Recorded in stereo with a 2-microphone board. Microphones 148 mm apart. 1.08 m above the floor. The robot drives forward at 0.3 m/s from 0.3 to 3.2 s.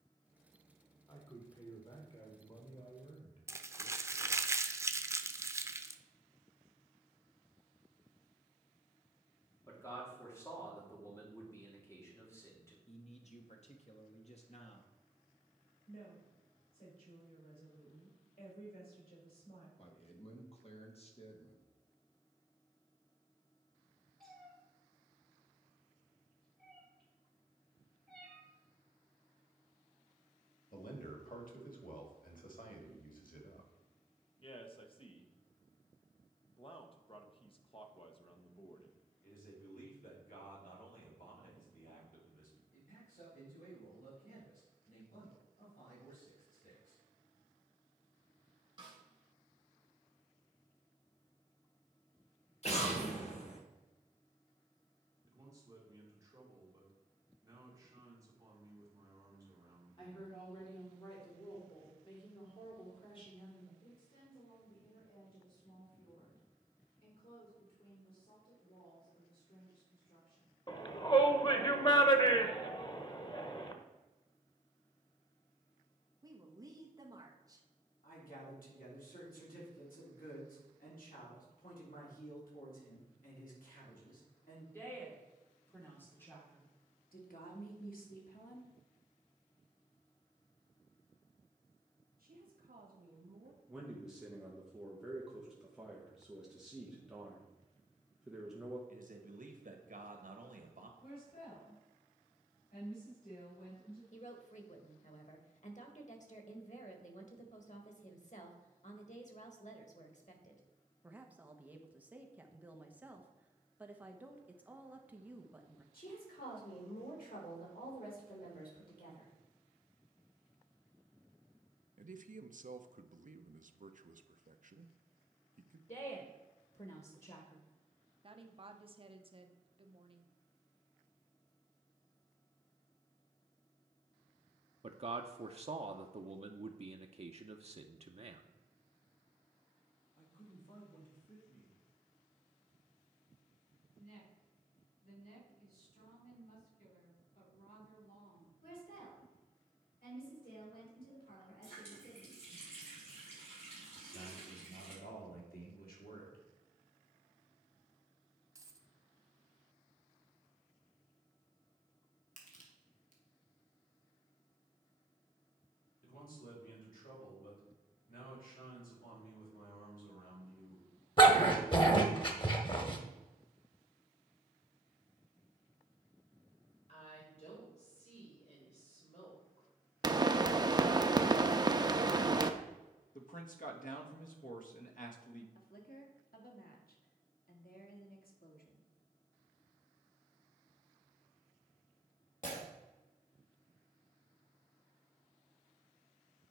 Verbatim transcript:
I could pay her back out of money I earned. But God foresaw that the woman would be an occasion of sin too. He needs you particularly just now. No, said Julia resolutely, every vestige of a smile. By Edmund Clarence Stedman. A lender parts with its wealth and society uses it up. Yes, I see. Blount brought a piece clockwise around the board. It is a belief that God not only abides the act of mystery. It packs up into a roll of canvas, named bundle of five or six sticks. It once led me into trouble, but now it shines upon me with my arms around me. I heard already on the right the whirlpool, making a horrible crashing underneath. It extends along the inner edge of a small fjord, enclosed between basaltic walls of the strangest construction. Oh, the humanities! We will lead the march. I gathered together certain certificates of goods and chows, pointing my heel towards him and his cabbages, and dead, pronounced the chaplain. Did God make me sleep, Helen? She has called me, Lord. Wendy was sitting on the floor very close to the fire so as to see to dawn, for there was no other. It is a belief that God not only abides. Where's Belle? And Missus Dale went into... He wrote frequently, however, and Doctor Dexter invariably went to the post office himself on the days Ralph's letters were expected. Perhaps I'll be able to save Captain Bill myself, but if I don't, it's all up to you, Button. She has caused me more trouble than all the rest of the members put together. And if he himself could believe in this virtuous perfection, he could... Dead, pronounced the chaplain. Dowdy bobbed his head and said, good morning. But God foresaw that the woman would be an occasion of sin to man. I couldn't find one to fit me. Neck. The neck is strong and muscular, but rather long. Where's Belle? And Missus Dale went into the parlor as she was sitting. That is not at all like the English word. It once led me into trouble, but now it shines upon me with my arms around you. I don't see any smoke. The prince got down from his horse and asked Lee. A flicker of a match, and there is an explosion.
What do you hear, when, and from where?
1.1 s a man speaking: 25° left (ahead or behind), 1.6 m; by 4.4 s 40° left (ahead or behind), 1.1 m
3.5 s crumpling: 20° right (ahead or behind), 0.5 m
9.7 s a man speaking: 20° left (ahead or behind), 2.5 m
12.9 s a man speaking: 50° left (ahead or behind), 0.9 m
15.9 s a woman speaking: 80° left, 4.5 m
19.8 s a man speaking: 45° left (ahead or behind), 1.6 m
24.2 s a cat meowing: centre (ahead or behind), 3.5 m
30.7 s a man speaking: 65° left (ahead or behind), 2.0 m
34.4 s a man speaking: 40° left (ahead or behind), 1.1 m
39.2 s a man speaking: 65° left (ahead or behind), 3 m
42.7 s a man speaking: 75° left (ahead or behind), 4.5 m
48.8 s a snare drum: 30° right (ahead or behind), 3 m
52.6 s an explosion: 50° left (ahead or behind), 1.3 m
55.3 s a man speaking: 20° right (ahead or behind), 2.5 m
60.0 s a woman speaking: 35° left (ahead or behind), 4 m
63.8 s a woman speaking: 80° left, 3 m
70.7 s a shout: 30° left (ahead or behind), 1.0 m
76.2 s a woman speaking: 25° right (ahead or behind), 1.6 m
78.0 s a man speaking: 70° left (ahead or behind), 3.5 m
84.7 s a woman speaking: 15° left (ahead or behind), 3 m
87.1 s a woman speaking: 75° left (ahead or behind), 1.9 m
92.2 s a woman speaking: 80° right, 1.7 m
93.7 s a man speaking: 5° right (ahead or behind), 1.2 m
98.9 s a man speaking: 65° right (ahead or behind), 1.7 m
101.0 s a woman speaking: 75° left (ahead or behind), 4 m
104.1 s a woman speaking: 55° left (ahead or behind), 1.6 m
111.0 s a woman speaking: 10° right (ahead or behind), 1.1 m
115.9 s a woman speaking: 85° left, 4 m
122.0 s a man speaking: 60° right (ahead or behind), 0.6 m
125.9 s a woman speaking: 50° left (ahead or behind), 1.2 m
128.2 s a woman speaking: 40° right (ahead or behind), 0.7 m
134.8 s a man speaking: 45° right (ahead or behind), 0.5 m
140.2 s a man speaking: 60° left (ahead or behind), 2.5 m
144.0 s a woman speaking: 70° left (ahead or behind), 3.5 m
148.6 s a woman speaking: 85° left, 4.5 m
151.6 s a running tap: 50° left (ahead or behind), 4.5 m
153.9 s a man speaking: 80° left, 3 m
158.6 s a dropped coin: 20° right (ahead or behind), 0.9 m
162.4 s crushing: 55° left (ahead or behind), 1.7 m
166.0 s a man speaking: 75° left (ahead or behind), 4.5 m
171.2 s a dog barking: 35° left (ahead or behind), 1.1 m
176.9 s a woman speaking: 50° left (ahead or behind), 4.5 m
180.0 s a pop: 30° right (ahead or behind), 0.6 m
183.2 s a man speaking: 65° left (ahead or behind), 1.3 m
185.6 s a woman speaking: 80° left, 1.8 m
192.4 s breaking glass: 60° left (ahead or behind), 3 m